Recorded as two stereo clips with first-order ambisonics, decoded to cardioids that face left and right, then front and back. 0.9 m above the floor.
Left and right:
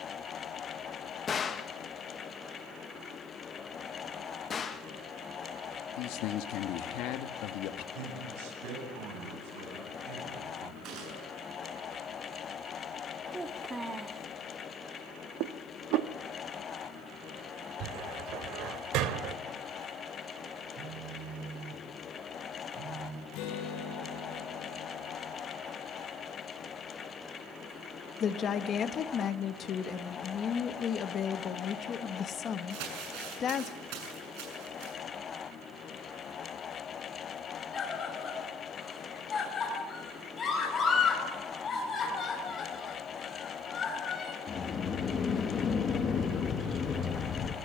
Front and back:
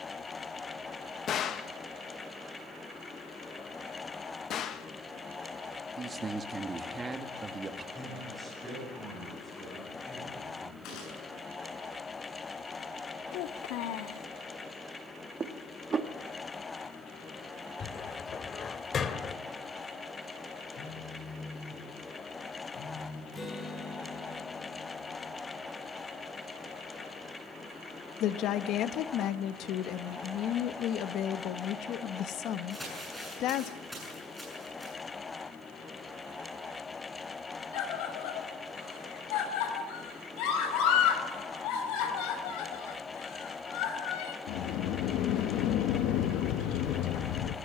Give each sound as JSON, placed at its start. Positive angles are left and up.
{"t": 1.3, "sound": "a gunshot", "azimuth_deg": 35, "distance_m": 1.2}
{"t": 6.0, "sound": "a man speaking", "azimuth_deg": 105, "distance_m": 1.2}
{"t": 8.0, "sound": "a man speaking", "azimuth_deg": -90, "distance_m": 7.5}
{"t": 10.8, "sound": "a gunshot", "azimuth_deg": -45, "distance_m": 9.0}
{"t": 13.3, "sound": "a child speaking", "azimuth_deg": -10, "distance_m": 1.2}
{"t": 15.4, "sound": "dishes clattering", "azimuth_deg": -110, "distance_m": 1.1}
{"t": 17.8, "sound": "a cupboard door", "azimuth_deg": -65, "distance_m": 1.3}
{"t": 20.8, "sound": "a phone buzzing", "azimuth_deg": -50, "distance_m": 4.5}
{"t": 23.3, "sound": "a guitar", "azimuth_deg": 75, "distance_m": 3.5}
{"t": 28.2, "sound": "a woman speaking", "azimuth_deg": 35, "distance_m": 1.1}
{"t": 32.7, "sound": "crumpling", "azimuth_deg": -90, "distance_m": 7.0}
{"t": 37.7, "sound": "a scream", "azimuth_deg": 25, "distance_m": 6.5}
{"t": 44.5, "sound": "a sliding door", "azimuth_deg": 30, "distance_m": 1.1}